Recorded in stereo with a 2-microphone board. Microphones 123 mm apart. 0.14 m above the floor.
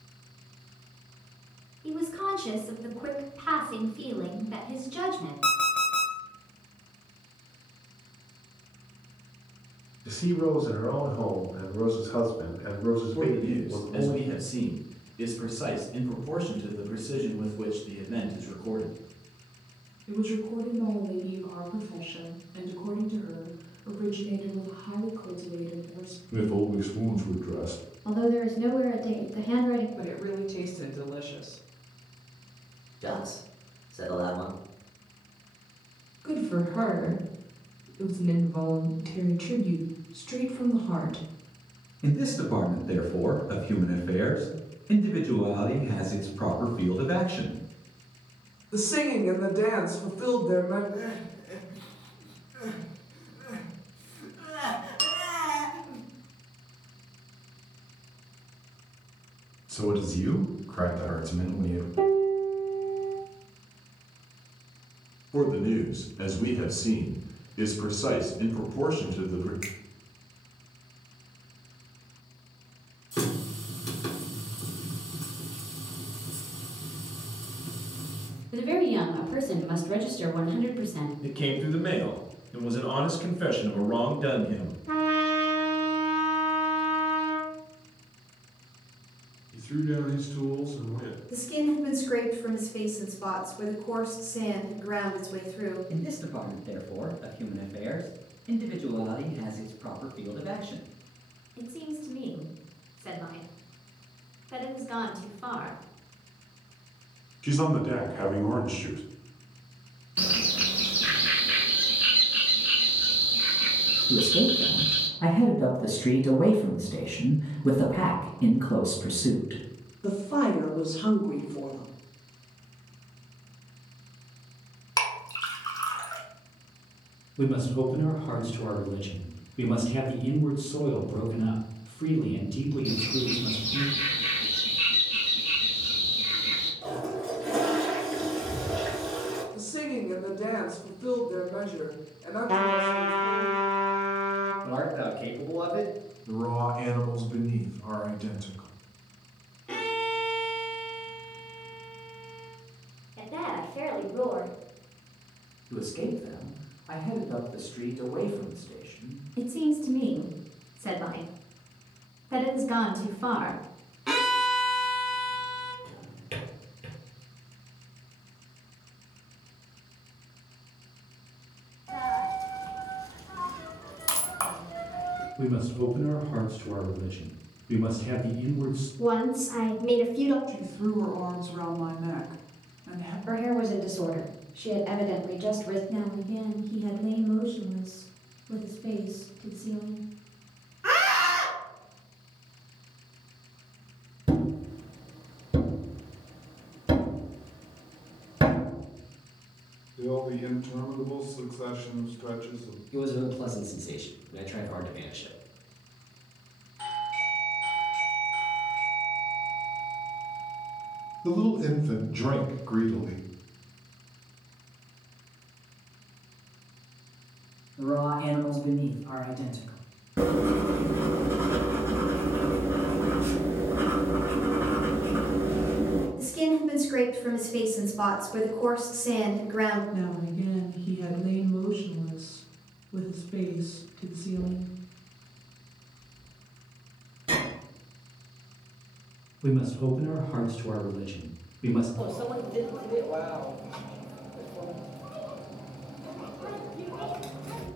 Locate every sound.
1.8 s a woman speaking: 10° right (ahead or behind), 1.8 m
5.4 s an alarm clock: 10° left (ahead or behind), 1.1 m
10.1 s a man speaking: 30° left (ahead or behind), 1.5 m
13.2 s a man speaking: centre (ahead or behind), 1.1 m
20.1 s a woman speaking: 20° right (ahead or behind), 1.1 m
26.3 s a man speaking: 20° right (ahead or behind), 2 m
28.1 s a woman speaking: 25° left (ahead or behind), 1.3 m
30.0 s a woman speaking: 25° left (ahead or behind), 1.1 m
33.0 s a man speaking: 30° left (ahead or behind), 1.3 m
36.2 s a woman speaking: centre (ahead or behind), 1.5 m
42.0 s a man speaking: 20° left (ahead or behind), 1.6 m
48.7 s a woman speaking: 20° left (ahead or behind), 1.3 m
50.9 s crying: 15° left (ahead or behind), 1.8 m
55.0 s a bell: 45° right (ahead or behind), 0.5 m
59.7 s a man speaking: 5° left (ahead or behind), 1.9 m
62.0 s a piano: 50° right (ahead or behind), 1.0 m
65.3 s a man speaking: 25° left (ahead or behind), 1.1 m
69.6 s a finger snap: 5° right (ahead or behind), 0.9 m
73.1 s a running tap: 30° left (ahead or behind), 1.4 m
78.5 s a woman speaking: 40° right (ahead or behind), 1.6 m
81.2 s a man speaking: 5° left (ahead or behind), 1.3 m
84.9 s a trumpet: 60° left (ahead or behind), 1.2 m
89.5 s a man speaking: 5° left (ahead or behind), 1.6 m
91.3 s a woman speaking: 20° left (ahead or behind), 1.5 m
95.9 s a man speaking: 10° right (ahead or behind), 1.8 m
101.6 s a woman speaking: 10° right (ahead or behind), 1.1 m
107.4 s a man speaking: centre (ahead or behind), 1.1 m
110.2 s a bird: 15° right (ahead or behind), 0.8 m
114.1 s a man speaking: 25° left (ahead or behind), 1.9 m
120.0 s a woman speaking: 35° left (ahead or behind), 1.7 m
125.0 s a clink: 30° left (ahead or behind), 0.7 m
127.4 s a man speaking: 45° left (ahead or behind), 1.9 m
132.8 s a bird: 60° left (ahead or behind), 1.2 m
136.8 s a toilet flushing: centre (ahead or behind), 0.9 m
139.5 s a woman speaking: 40° left (ahead or behind), 1.6 m
142.5 s a trumpet: 70° right (ahead or behind), 0.6 m
144.6 s a man speaking: 20° right (ahead or behind), 1.2 m
146.3 s a man speaking: 5° left (ahead or behind), 1.0 m
149.7 s a violin: 10° left (ahead or behind), 0.8 m
153.2 s a woman speaking: 40° left (ahead or behind), 2 m
155.7 s a man speaking: 25° left (ahead or behind), 1.6 m
159.4 s a woman speaking: 20° right (ahead or behind), 1.1 m
164.1 s a violin: centre (ahead or behind), 0.6 m
165.8 s a drawer: 60° right (ahead or behind), 1.5 m
171.9 s a dropped coin: 25° left (ahead or behind), 0.6 m
175.4 s a man speaking: 20° right (ahead or behind), 1.9 m
179.0 s a woman speaking: centre (ahead or behind), 1.0 m
180.5 s a woman speaking: 25° right (ahead or behind), 1.2 m
183.3 s a woman speaking: 5° right (ahead or behind), 1.3 m
185.9 s a woman speaking: 25° right (ahead or behind), 1.8 m
190.8 s a scream: 20° right (ahead or behind), 1.6 m
194.3 s a thud: 40° right (ahead or behind), 1.0 m
200.0 s a man speaking: 55° left (ahead or behind), 1.9 m
202.9 s a man speaking: 55° left (ahead or behind), 2 m
206.8 s a doorbell: 20° right (ahead or behind), 1.8 m
211.2 s a man speaking: centre (ahead or behind), 1.1 m
217.8 s a man speaking: 25° left (ahead or behind), 1.5 m
220.2 s writing: 20° right (ahead or behind), 0.7 m
226.2 s a woman speaking: 5° right (ahead or behind), 1.3 m
229.9 s a woman speaking: 20° left (ahead or behind), 1.8 m
234.4 s knocking: 45° right (ahead or behind), 1.2 m
239.4 s a man speaking: 5° left (ahead or behind), 1.6 m
242.0 s a microwave: 5° right (ahead or behind), 0.9 m